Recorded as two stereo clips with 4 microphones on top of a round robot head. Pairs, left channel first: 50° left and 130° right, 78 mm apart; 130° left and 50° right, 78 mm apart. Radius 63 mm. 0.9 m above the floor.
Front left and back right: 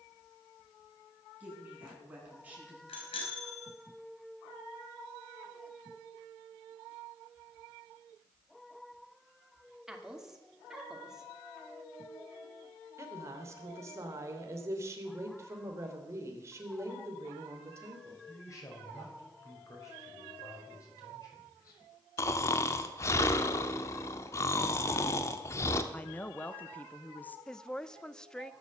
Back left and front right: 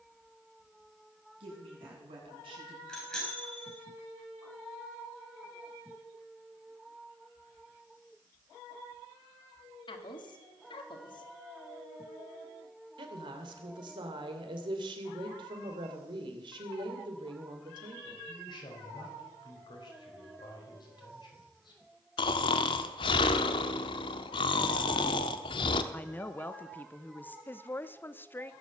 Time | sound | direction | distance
1.4 | a woman speaking | 60° right | 8 m
2.9 | a bicycle bell | 50° left | 4.5 m
9.9 | a woman speaking | 145° left | 2.5 m
13.0 | a woman speaking | 75° right | 3 m
18.3 | a man speaking | 100° left | 5.5 m
22.2 | snoring | 105° left | 0.9 m
25.9 | a woman speaking | 95° left | 0.8 m
27.5 | a woman speaking | 120° left | 0.8 m